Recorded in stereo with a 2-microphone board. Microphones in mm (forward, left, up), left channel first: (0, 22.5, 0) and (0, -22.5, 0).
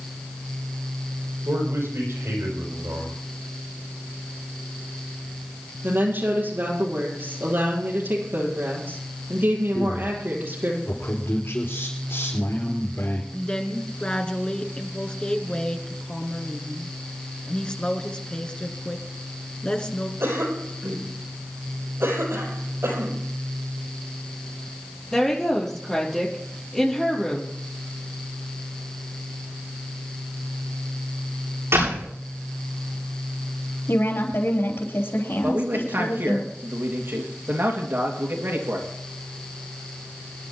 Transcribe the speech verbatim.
Lord Wisbeach hated Ramadan. The men showed us about the works, allowing me to take photographs, and gave me a more accurate description. A prodigious slam bang. Then, gradually, impulse gave way to calmer reason, and he slowed his pace to a quick, less note. There he goes, cried Dick. In her room. He ran off every minute to kiss her hands. While we waste time here, the leading chief, the mountain dogs will get ready for it.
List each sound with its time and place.
1.4 s a man speaking: 70° right (ahead or behind), 7 m
5.8 s a woman speaking: 50° right (ahead or behind), 4.5 m
9.7 s a man speaking: 65° left (ahead or behind), 4 m
13.3 s a woman speaking: 20° left (ahead or behind), 1.6 m
20.2 s a cough: 75° right (ahead or behind), 4 m
25.1 s a woman speaking: 10° left (ahead or behind), 4.5 m
31.7 s a door slam: 70° right (ahead or behind), 8.5 m
33.9 s a woman speaking: 65° left (ahead or behind), 4 m
35.4 s a man speaking: 55° right (ahead or behind), 3 m